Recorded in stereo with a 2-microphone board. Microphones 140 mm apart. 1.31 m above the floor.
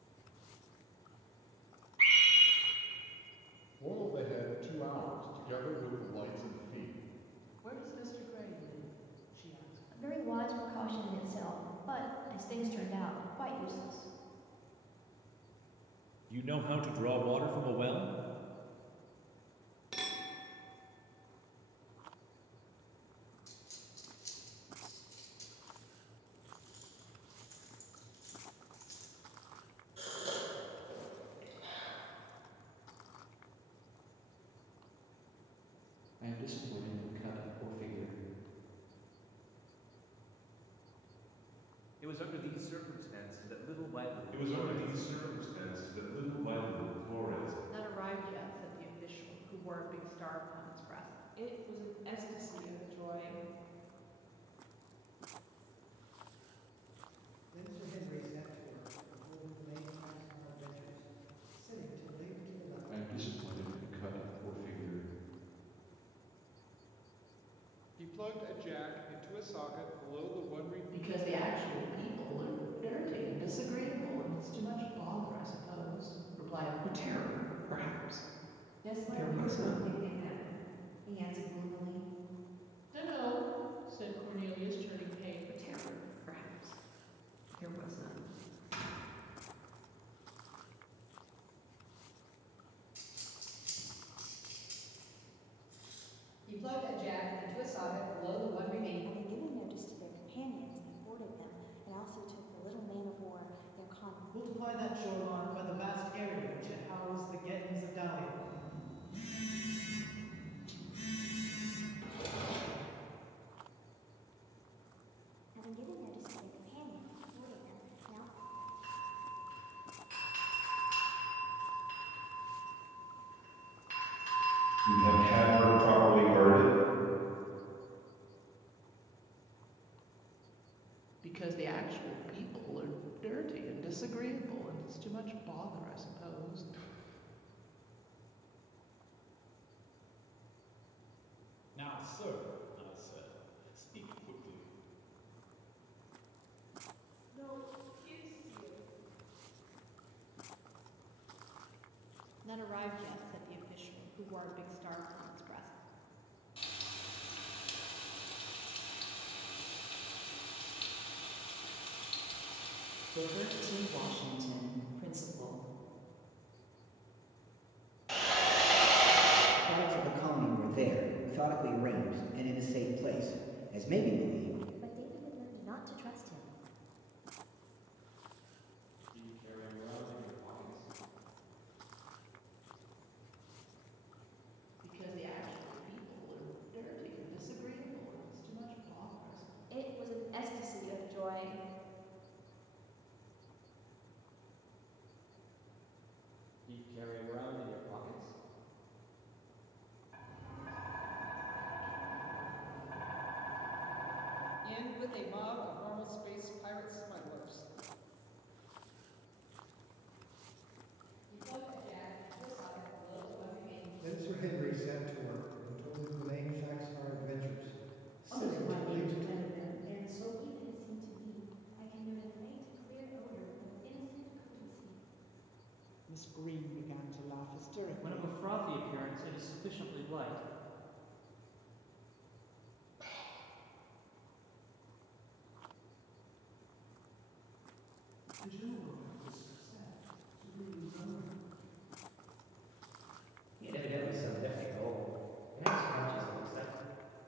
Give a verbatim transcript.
All they had two hours, together with the lights and feet. Where does Mister Gray live? She asked. A very wise precaution in itself, but, as things turned out, quite useless. You know how to draw water from a well? I am disappointed in the cut or figure. It was under these circumstances that little white It was under these circumstances that little white Flores not arrived yet, said the official, who wore a big star upon his breast. It was an ecstasy of joy. Then Sir Henry set to work, holding the main task on adventures, sitting till late into the night. I am disappointed in the cut or figure. He plugged a jack into a socket below the one-ring... Because the actual people are dirty and disagreeable, and it's too much bother, I suppose, replied the terror, perhaps. Just like you were thinking that, he answered gloomily. Dunno, said Cornelius, turning pale. The terror, perhaps. There was none. He plugged a jack into a socket below the one remaining. Having given notice to their companions and boarded them, and also took the little man of war, their convoy. Multiply that shoreline by the vast area which had housed the Gettons of Dalian. Having given notice to their companions and boarded them, now. We have had her properly guarded. Because the actual people are dirty and disagreeable, and it's too much bother, I suppose. Now, sir, I said, speak quickly. No, is here. Not arrived yet, said the official, who wore a big star upon his breast. Booker T. Washington, Principal. Parts of the colony were there, methodically arranged, and in a safe place, as may be believed. But David had learned not to trust him. Do you carry umbrellas in your pockets? Because the actual people are dirty and disagreeable, and it's too much bother. It was an ecstasy of joy. Do you carry them around in your pockets? In with a mob of normal space pirate smugglers. He plugged a jack into a socket below the one remaining. Then Sir Henry set to work and told him the main facts of our adventures. Sitting till late to them, and so sweet that it seemed to me, I can note a faint, clear odor of innocent potency. Miss Green began to laugh hysterically. When of a frothy appearance, it is sufficiently light. Did you know what was sad to really know? He had evidently some defty hole. It had scratches, it looks like.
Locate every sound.
2.0 s a scream: 45° right (ahead or behind), 0.9 m
3.8 s a man speaking: 40° left (ahead or behind), 0.7 m
7.6 s a woman speaking: 20° left (ahead or behind), 0.9 m
9.9 s a woman speaking: 10° left (ahead or behind), 1.1 m
16.3 s a man speaking: 70° right (ahead or behind), 0.6 m
19.9 s a clink: 5° right (ahead or behind), 1.0 m
23.5 s a dropped coin: 20° left (ahead or behind), 0.8 m
30.0 s a gasp: 50° right (ahead or behind), 1.3 m
36.2 s a man speaking: 85° right, 1.2 m
42.0 s a man speaking: 15° left (ahead or behind), 0.8 m
44.3 s a man speaking: 70° right (ahead or behind), 1.3 m
47.7 s a woman speaking: 10° left (ahead or behind), 0.9 m
51.4 s a woman speaking: 40° right (ahead or behind), 0.8 m
57.5 s a man speaking: 60° right (ahead or behind), 1.5 m
62.9 s a man speaking: 10° right (ahead or behind), 1.9 m
68.0 s a woman speaking: 5° right (ahead or behind), 0.8 m
70.9 s a woman speaking: 20° right (ahead or behind), 1.9 m
76.8 s a woman speaking: 50° right (ahead or behind), 1.1 m
78.8 s a woman speaking: 35° right (ahead or behind), 1.3 m
82.9 s a woman speaking: 70° right (ahead or behind), 1.3 m
85.5 s a woman speaking: 10° right (ahead or behind), 1.3 m
88.7 s snoring: 55° right (ahead or behind), 1.4 m
93.0 s a dropped coin: 15° right (ahead or behind), 1.1 m
96.5 s a woman speaking: 5° right (ahead or behind), 2.5 m
99.0 s a woman speaking: 40° left (ahead or behind), 0.6 m
104.3 s a man speaking: 70° right (ahead or behind), 1.3 m
108.4 s a phone buzzing: 45° left (ahead or behind), 0.6 m
112.0 s a drawer: 35° left (ahead or behind), 1.0 m
115.5 s a woman speaking: 65° right (ahead or behind), 0.7 m
118.4 s a doorbell: 65° right (ahead or behind), 2 m
124.8 s a man speaking: 55° right (ahead or behind), 2 m
131.2 s a woman speaking: 5° left (ahead or behind), 0.7 m
136.7 s whispering: centre (ahead or behind), 2 m
141.8 s a man speaking: 55° left (ahead or behind), 0.9 m
147.3 s a woman speaking: 5° left (ahead or behind), 1.1 m
152.4 s a woman speaking: 50° right (ahead or behind), 0.6 m
156.6 s frying: 40° left (ahead or behind), 0.6 m
163.2 s a woman speaking: 55° right (ahead or behind), 1.2 m
168.1 s sawing: centre (ahead or behind), 1.1 m
169.6 s a man speaking: 75° right (ahead or behind), 0.9 m
174.8 s a woman speaking: 20° right (ahead or behind), 0.6 m
179.1 s a man speaking: 65° right (ahead or behind), 1.9 m
184.8 s a woman speaking: 65° right (ahead or behind), 1.2 m
189.7 s a woman speaking: 30° right (ahead or behind), 1.0 m
196.7 s a man speaking: 30° right (ahead or behind), 0.6 m
200.1 s tapping: 15° right (ahead or behind), 2.0 m
204.6 s a woman speaking: 35° left (ahead or behind), 0.7 m
211.3 s a woman speaking: 30° left (ahead or behind), 2 m
214.0 s a man speaking: 75° right (ahead or behind), 1.2 m
218.3 s a woman speaking: 25° left (ahead or behind), 2.5 m
220.4 s a woman speaking: 20° left (ahead or behind), 1.9 m
226.1 s a woman speaking: 50° left (ahead or behind), 0.6 m
228.0 s a man speaking: 30° right (ahead or behind), 0.6 m
233.0 s breathing: 30° right (ahead or behind), 0.9 m
238.4 s a man speaking: 70° right (ahead or behind), 2.5 m
243.6 s a man speaking: 70° right (ahead or behind), 1.7 m
245.7 s a clap: 45° right (ahead or behind), 0.7 m